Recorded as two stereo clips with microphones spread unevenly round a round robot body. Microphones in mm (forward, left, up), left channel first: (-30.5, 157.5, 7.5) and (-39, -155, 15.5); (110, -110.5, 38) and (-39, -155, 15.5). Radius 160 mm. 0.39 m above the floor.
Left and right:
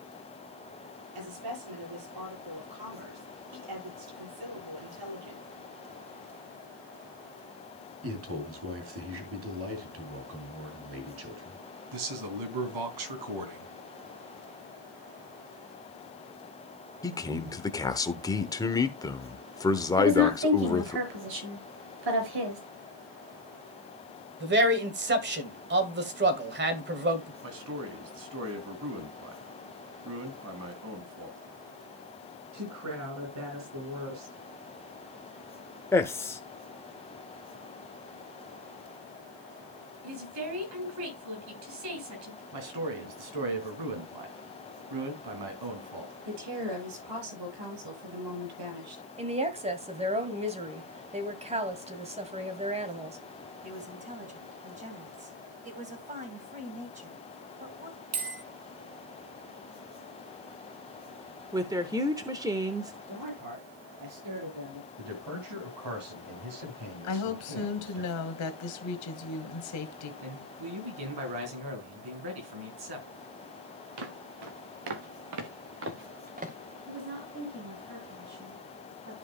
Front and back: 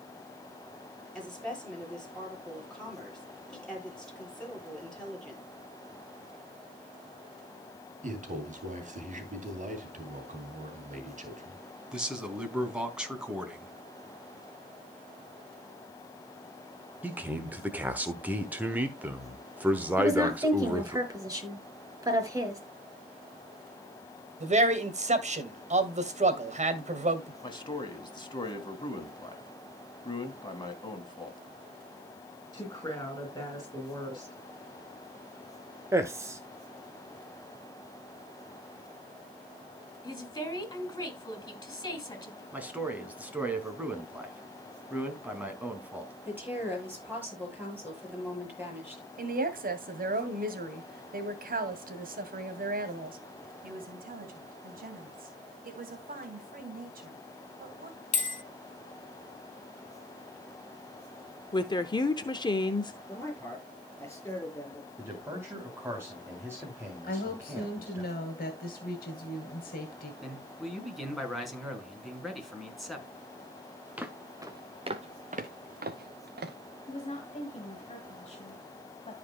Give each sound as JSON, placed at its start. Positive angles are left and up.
{"t": 1.1, "sound": "a woman speaking", "azimuth_deg": -70, "distance_m": 9.5}
{"t": 8.0, "sound": "a man speaking", "azimuth_deg": -135, "distance_m": 3.0}
{"t": 11.9, "sound": "a man speaking", "azimuth_deg": -80, "distance_m": 3.0}
{"t": 17.0, "sound": "a man speaking", "azimuth_deg": 150, "distance_m": 1.0}
{"t": 20.0, "sound": "a woman speaking", "azimuth_deg": -95, "distance_m": 6.0}
{"t": 24.4, "sound": "a man speaking", "azimuth_deg": -145, "distance_m": 2.5}
{"t": 27.4, "sound": "a man speaking", "azimuth_deg": -45, "distance_m": 2.5}
{"t": 32.5, "sound": "a woman speaking", "azimuth_deg": -50, "distance_m": 5.0}
{"t": 35.9, "sound": "a man speaking", "azimuth_deg": 160, "distance_m": 0.9}
{"t": 40.0, "sound": "a woman speaking", "azimuth_deg": -50, "distance_m": 5.5}
{"t": 42.5, "sound": "a man speaking", "azimuth_deg": -85, "distance_m": 3.5}
{"t": 46.2, "sound": "a woman speaking", "azimuth_deg": -85, "distance_m": 9.0}
{"t": 49.2, "sound": "a woman speaking", "azimuth_deg": -160, "distance_m": 2.0}
{"t": 53.6, "sound": "a woman speaking", "azimuth_deg": -155, "distance_m": 3.0}
{"t": 58.1, "sound": "a bell", "azimuth_deg": -25, "distance_m": 1.1}
{"t": 61.5, "sound": "a woman speaking", "azimuth_deg": -25, "distance_m": 0.8}
{"t": 63.1, "sound": "a man speaking", "azimuth_deg": -55, "distance_m": 8.0}
{"t": 65.0, "sound": "a man speaking", "azimuth_deg": -95, "distance_m": 3.5}
{"t": 67.0, "sound": "a woman speaking", "azimuth_deg": 60, "distance_m": 2.5}
{"t": 70.2, "sound": "a man speaking", "azimuth_deg": -75, "distance_m": 4.0}
{"t": 74.0, "sound": "footsteps", "azimuth_deg": -80, "distance_m": 2.5}
{"t": 76.9, "sound": "a woman speaking", "azimuth_deg": -35, "distance_m": 3.0}